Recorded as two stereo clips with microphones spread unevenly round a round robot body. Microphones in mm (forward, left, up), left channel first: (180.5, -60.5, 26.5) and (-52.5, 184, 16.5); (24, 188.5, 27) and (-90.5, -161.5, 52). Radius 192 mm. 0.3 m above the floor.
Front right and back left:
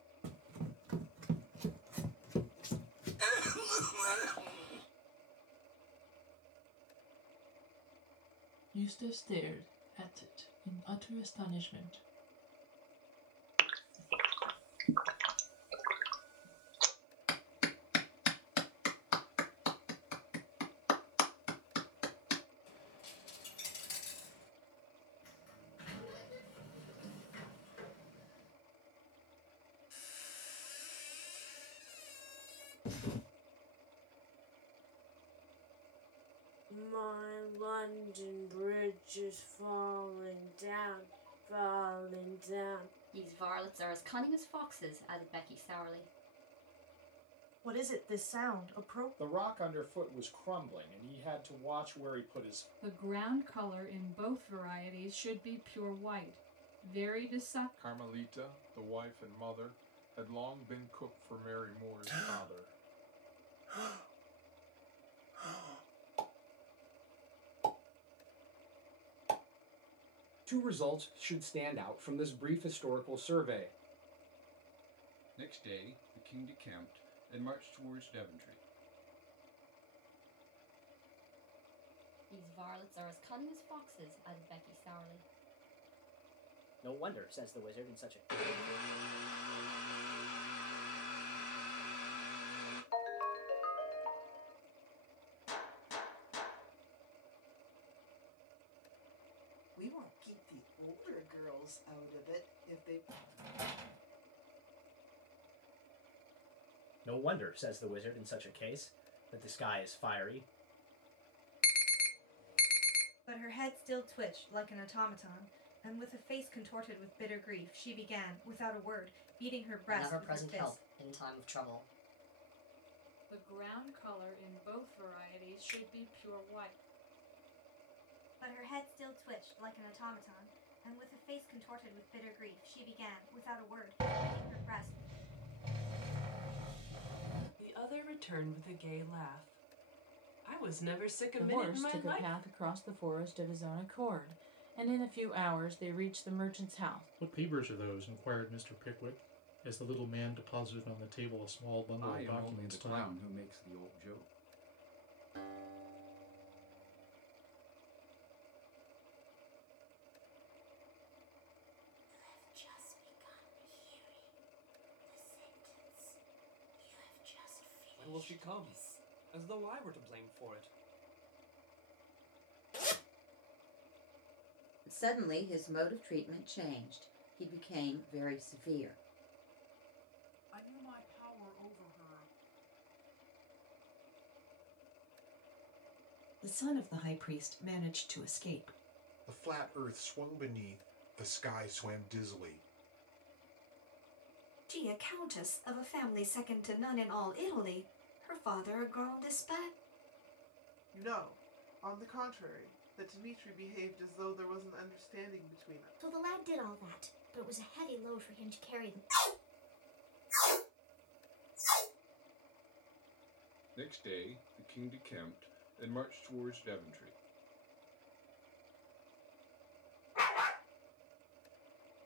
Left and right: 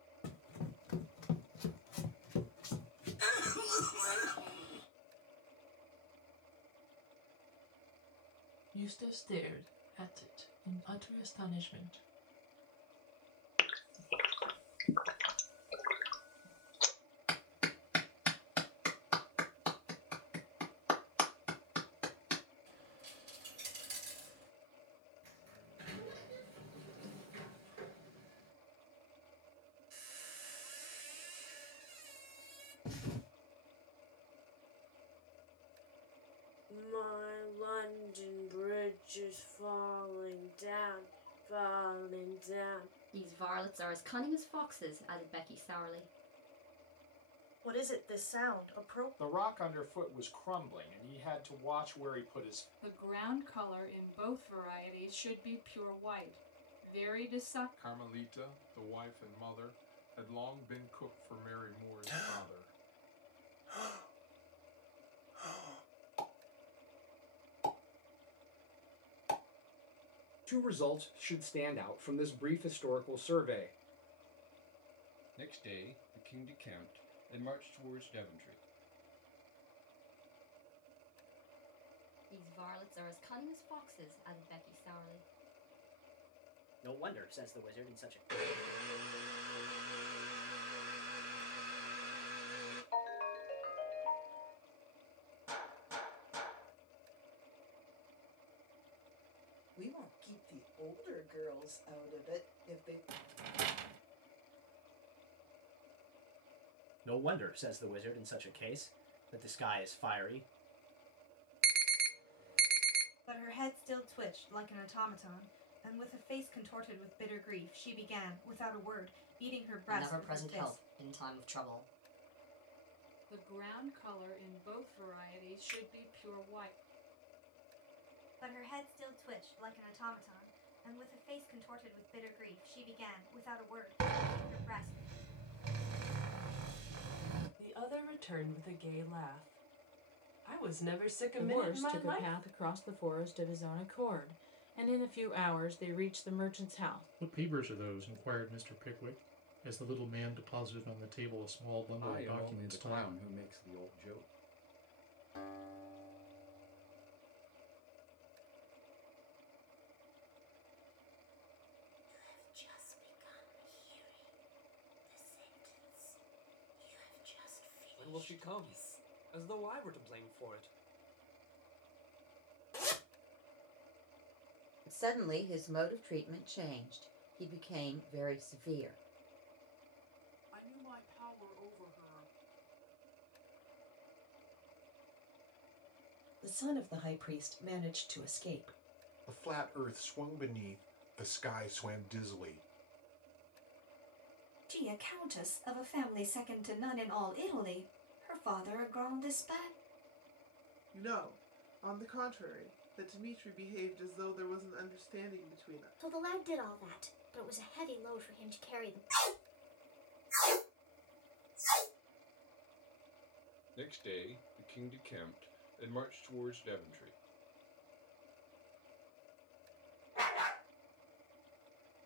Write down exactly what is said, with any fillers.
Eustace stared at it in utter astonishment. My London Bridge is falling down, falling down. These varlets are as cunning as foxes, added Becky sourly. What is it, this sound? Approach. The rock underfoot was crumbling, and he had to watch where he put his... The ground color in both varieties should be pure white. Very deceptive. Carmelita, the wife and mother, had long been cook for Mary Moore's father. Two results should stand out from this brief historical survey. Next day, the king decamped and marched towards Daventry. These varlets are as cunning as foxes, added Becky sourly. No wonder, says the wizard in such a... We won't keep the older girls out of it if they... No wonder, says the wizard in such a case, that the sky is fiery. But her head still twitched like an automaton, and with a face contorted with bitter grief, she began, without a word, beating her breast with present help in time of trouble. The ground color in both varieties should be pure white. But her head still twitched like an automaton, and with a face contorted with bitter grief, she began, without a word, beating her breast. The other returned with a gay laugh. I was never sick a minute in my life. The horse took a path across the forest of his own accord, and in a few hours they reached the merchant's house. What papers are those? Inquired Mister Pickwick, as the little man deposited on the table a small bundle of documents. I am only the clown who makes the old joke. When will she come? As though I were to blame for it. Suddenly, his mode of treatment changed. He became very severe. I knew my power over her. The son of the high priest managed to escape. The flat earth swung beneath, the sky swam dizzily. She a countess of a family second to none in all Italy. Her father a grand despot. No, on the contrary, that Dmitri behaved as though there was an understanding between us. So the lad did all that, but it was a heavy load for him to carry them. Next day, the king decamped and marched towards Daventry.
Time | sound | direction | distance
0.2 | running footsteps | 95° left | 1.2 m
3.2 | a cough | 45° left | 1.3 m
8.7 | a woman speaking | 15° left | 1.9 m
13.6 | a gasp | 135° left | 0.6 m
17.3 | a clap | 10° right | 1.4 m
22.7 | a dropped coin | 40° right | 1.5 m
25.2 | a sliding door | 75° right | 1.7 m
29.9 | a squeak | 55° right | 0.9 m
32.9 | a thud | 5° right | 1.1 m
36.7 | singing | 115° left | 1.2 m
43.1 | a woman speaking | straight behind | 1.3 m
47.6 | a woman speaking | 115° left | 1.4 m
49.2 | a man speaking | 75° left | 1.3 m
52.8 | a woman speaking | 100° left | 1.6 m
57.8 | a man speaking | 70° left | 1.2 m
62.0 | a gasp | 125° left | 1.7 m
66.2 | a pop | 70° left | 1.6 m
70.5 | a man speaking | 90° left | 0.9 m
75.4 | a man speaking | 130° left | 1.5 m
82.3 | a woman speaking | 85° left | 1.4 m
86.8 | a man speaking | 25° left | 1.0 m
88.3 | a blender | 50° right | 2 m
92.9 | a ringtone | straight ahead | 1.1 m
95.5 | a gunshot | 25° right | 1.3 m
99.8 | a woman speaking | 25° right | 1.8 m
103.1 | a rattle | 145° right | 0.5 m
107.0 | a man speaking | 80° right | 1.0 m
111.6 | an alarm | 75° right | 0.6 m
113.3 | a woman speaking | 10° left | 2.0 m
119.9 | a man speaking | 65° right | 1.5 m
123.3 | a woman speaking | 55° right | 1.8 m
125.7 | a finger snap | 15° right | 1.5 m
128.4 | a woman speaking | 20° right | 2.5 m
134.0 | a sliding door | 155° right | 0.6 m
137.6 | a woman speaking | 10° right | 1.7 m
141.4 | a woman speaking | 95° left | 0.8 m
147.2 | a man speaking | 55° right | 1.3 m
152.0 | a man speaking | 115° left | 1.0 m
155.3 | a guitar | 85° left | 1.7 m
162.1 | whispering | 110° left | 1.5 m
168.0 | a man speaking | 110° left | 0.9 m
172.7 | a zipper | straight ahead | 1.0 m
174.9 | a woman speaking | 30° right | 1.0 m
180.5 | a woman speaking | 10° right | 2.5 m
186.4 | a woman speaking | 30° right | 2 m
189.3 | a man speaking | 145° left | 1.1 m
194.7 | a woman speaking | 40° right | 1.7 m
200.9 | a woman speaking | 170° right | 1.3 m
206.0 | a woman speaking | 100° left | 1.6 m
209.1 | tape being pulled | 15° right | 2 m
213.8 | a man speaking | 30° left | 1.3 m
220.2 | a dog barking | 5° right | 1.6 m